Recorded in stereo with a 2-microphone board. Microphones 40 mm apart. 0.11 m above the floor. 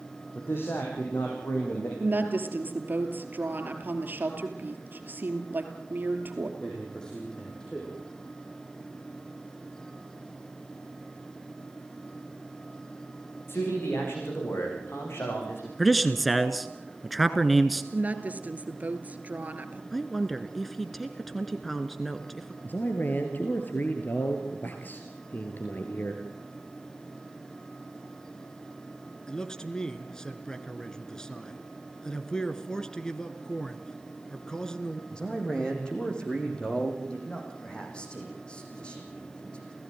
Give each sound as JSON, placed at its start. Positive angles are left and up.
{"t": 0.3, "sound": "a man speaking", "side_deg": 70, "distance_m": 5.5}
{"t": 2.0, "sound": "a woman speaking", "side_deg": -55, "distance_m": 3.0}
{"t": 6.6, "sound": "a man speaking", "side_deg": 20, "distance_m": 4.5}
{"t": 13.5, "sound": "a man speaking", "side_deg": 80, "distance_m": 9.0}
{"t": 15.8, "sound": "a man speaking", "side_deg": 0, "distance_m": 1.1}
{"t": 17.9, "sound": "a woman speaking", "side_deg": -45, "distance_m": 1.8}
{"t": 19.9, "sound": "a woman speaking", "side_deg": 5, "distance_m": 1.1}
{"t": 22.6, "sound": "a man speaking", "side_deg": 50, "distance_m": 2.0}
{"t": 29.3, "sound": "a man speaking", "side_deg": 15, "distance_m": 1.5}
{"t": 35.1, "sound": "a man speaking", "side_deg": 20, "distance_m": 4.5}
{"t": 37.0, "sound": "a man speaking", "side_deg": 25, "distance_m": 6.0}